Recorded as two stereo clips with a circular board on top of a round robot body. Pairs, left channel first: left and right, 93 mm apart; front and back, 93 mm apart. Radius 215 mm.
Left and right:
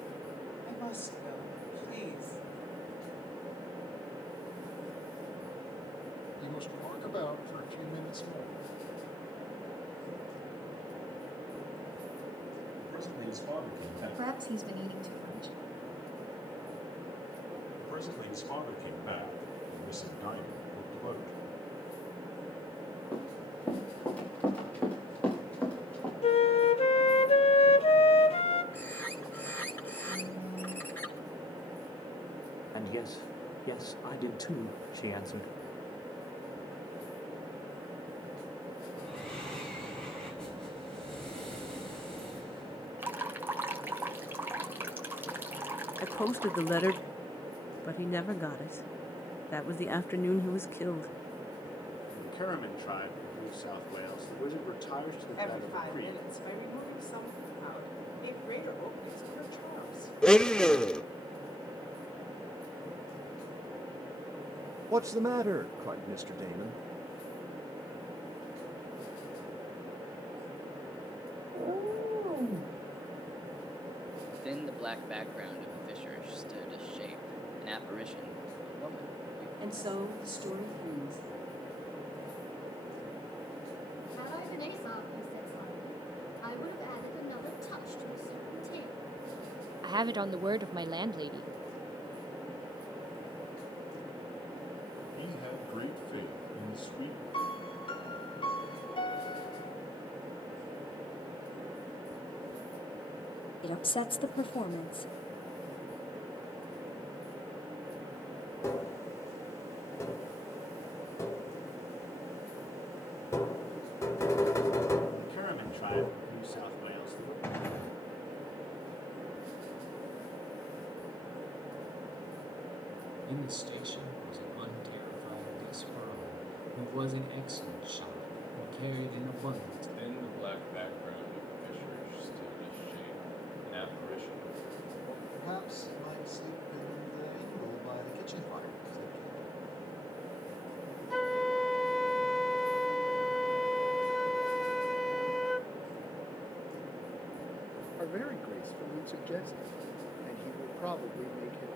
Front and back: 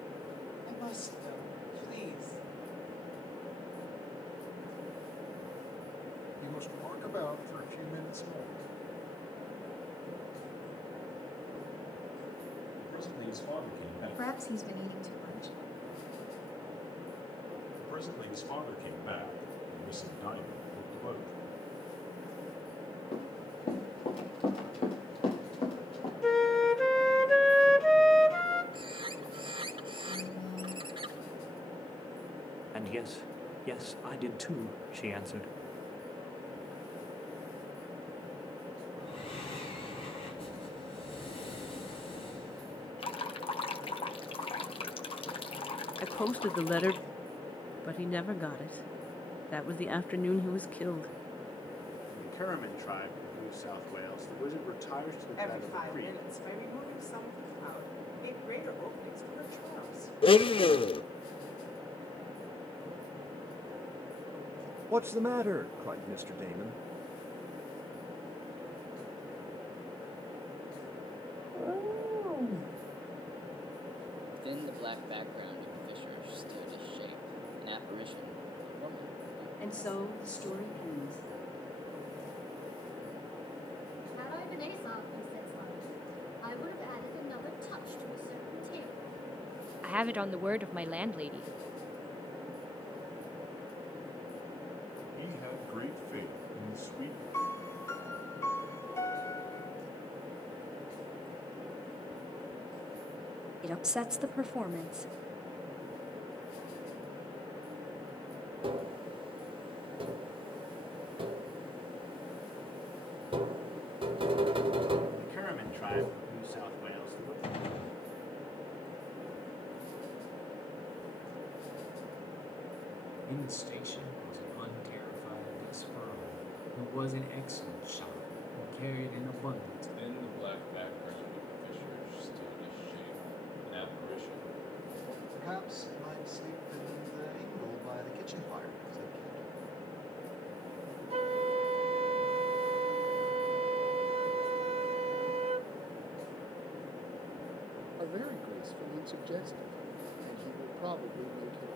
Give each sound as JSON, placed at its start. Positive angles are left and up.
{"t": 0.7, "sound": "a woman speaking", "azimuth_deg": 25, "distance_m": 4.5}
{"t": 6.4, "sound": "a man speaking", "azimuth_deg": 65, "distance_m": 4.5}
{"t": 12.8, "sound": "a man speaking", "azimuth_deg": -40, "distance_m": 8.0}
{"t": 14.2, "sound": "a woman speaking", "azimuth_deg": -50, "distance_m": 4.0}
{"t": 17.8, "sound": "a man speaking", "azimuth_deg": 35, "distance_m": 6.0}
{"t": 23.1, "sound": "running footsteps", "azimuth_deg": 15, "distance_m": 8.5}
{"t": 26.2, "sound": "a flute", "azimuth_deg": 85, "distance_m": 1.0}
{"t": 28.7, "sound": "a bird", "azimuth_deg": 160, "distance_m": 3.0}
{"t": 30.1, "sound": "a phone buzzing", "azimuth_deg": -25, "distance_m": 2.5}
{"t": 32.7, "sound": "a man speaking", "azimuth_deg": 90, "distance_m": 1.5}
{"t": 39.0, "sound": "breathing", "azimuth_deg": 10, "distance_m": 8.5}
{"t": 43.0, "sound": "dripping", "azimuth_deg": -20, "distance_m": 1.3}
{"t": 46.0, "sound": "a woman speaking", "azimuth_deg": 60, "distance_m": 0.8}
{"t": 52.1, "sound": "a man speaking", "azimuth_deg": 50, "distance_m": 2.0}
{"t": 55.4, "sound": "a woman speaking", "azimuth_deg": 50, "distance_m": 5.5}
{"t": 60.2, "sound": "a blender", "azimuth_deg": 10, "distance_m": 0.9}
{"t": 64.9, "sound": "a man speaking", "azimuth_deg": -125, "distance_m": 0.9}
{"t": 71.5, "sound": "a cat meowing", "azimuth_deg": -105, "distance_m": 1.5}
{"t": 74.3, "sound": "a man speaking", "azimuth_deg": -170, "distance_m": 1.7}
{"t": 79.6, "sound": "a woman speaking", "azimuth_deg": -45, "distance_m": 3.0}
{"t": 84.2, "sound": "a woman speaking", "azimuth_deg": 40, "distance_m": 9.5}
{"t": 89.8, "sound": "a woman speaking", "azimuth_deg": -110, "distance_m": 0.7}
{"t": 95.2, "sound": "a man speaking", "azimuth_deg": 60, "distance_m": 7.0}
{"t": 97.3, "sound": "a piano", "azimuth_deg": 60, "distance_m": 1.3}
{"t": 103.6, "sound": "a woman speaking", "azimuth_deg": 100, "distance_m": 1.5}
{"t": 108.6, "sound": "tapping", "azimuth_deg": 150, "distance_m": 1.1}
{"t": 115.1, "sound": "a man speaking", "azimuth_deg": 75, "distance_m": 5.5}
{"t": 117.4, "sound": "a gunshot", "azimuth_deg": 20, "distance_m": 1.8}
{"t": 123.3, "sound": "a man speaking", "azimuth_deg": -55, "distance_m": 3.5}
{"t": 130.0, "sound": "a man speaking", "azimuth_deg": 20, "distance_m": 6.0}
{"t": 135.4, "sound": "a man speaking", "azimuth_deg": 100, "distance_m": 5.5}
{"t": 141.1, "sound": "a flute", "azimuth_deg": 180, "distance_m": 0.5}
{"t": 148.0, "sound": "a man speaking", "azimuth_deg": 160, "distance_m": 1.7}